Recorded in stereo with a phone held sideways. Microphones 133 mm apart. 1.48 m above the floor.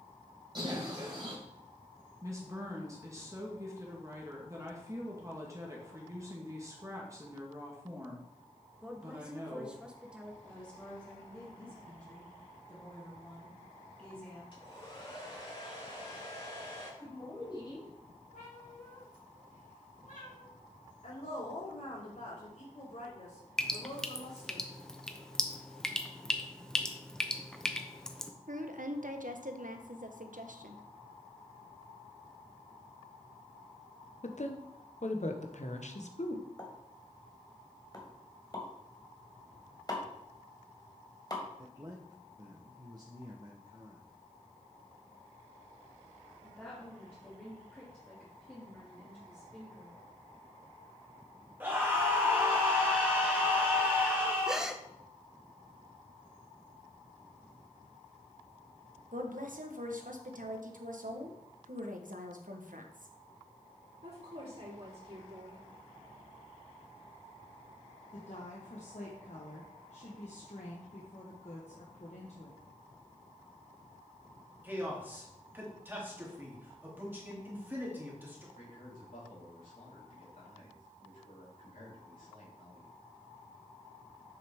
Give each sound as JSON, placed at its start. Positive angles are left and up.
{"t": 0.6, "sound": "a bird", "side_deg": -35, "distance_m": 2.5}
{"t": 2.2, "sound": "a woman speaking", "side_deg": -25, "distance_m": 1.4}
{"t": 8.8, "sound": "a woman speaking", "side_deg": -5, "distance_m": 0.9}
{"t": 10.4, "sound": "a woman speaking", "side_deg": 25, "distance_m": 3.5}
{"t": 14.5, "sound": "a hair dryer", "side_deg": 40, "distance_m": 5.0}
{"t": 17.0, "sound": "a woman speaking", "side_deg": 35, "distance_m": 5.0}
{"t": 18.3, "sound": "a cat meowing", "side_deg": 75, "distance_m": 4.0}
{"t": 21.0, "sound": "a woman speaking", "side_deg": 65, "distance_m": 4.0}
{"t": 23.6, "sound": "dripping", "side_deg": 5, "distance_m": 0.7}
{"t": 28.5, "sound": "a woman speaking", "side_deg": -75, "distance_m": 0.9}
{"t": 34.2, "sound": "a woman speaking", "side_deg": 60, "distance_m": 1.0}
{"t": 36.6, "sound": "a pop", "side_deg": 30, "distance_m": 1.7}
{"t": 41.6, "sound": "a man speaking", "side_deg": -30, "distance_m": 0.9}
{"t": 46.4, "sound": "a woman speaking", "side_deg": 15, "distance_m": 2.5}
{"t": 51.6, "sound": "a scream", "side_deg": -15, "distance_m": 2.0}
{"t": 54.5, "sound": "a gasp", "side_deg": -5, "distance_m": 0.6}
{"t": 59.1, "sound": "a woman speaking", "side_deg": -80, "distance_m": 1.2}
{"t": 64.0, "sound": "a woman speaking", "side_deg": -55, "distance_m": 3.5}
{"t": 68.1, "sound": "a woman speaking", "side_deg": 60, "distance_m": 1.1}
{"t": 74.6, "sound": "a man speaking", "side_deg": -15, "distance_m": 2.5}
{"t": 78.5, "sound": "a man speaking", "side_deg": 85, "distance_m": 3.5}